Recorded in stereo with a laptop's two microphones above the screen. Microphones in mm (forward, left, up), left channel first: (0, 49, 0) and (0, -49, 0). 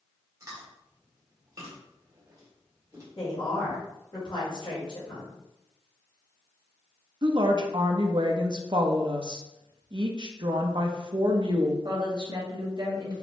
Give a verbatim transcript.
"They are," replied the Striped Chipmunk. The large army wagons followed us, each drawn by four mules.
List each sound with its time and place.
0.4 s chewing: 35° right (ahead or behind), 1.5 m
3.2 s a woman speaking: 55° left (ahead or behind), 1.7 m
7.2 s a woman speaking: 55° right (ahead or behind), 0.7 m
11.8 s a woman speaking: 50° right (ahead or behind), 1.3 m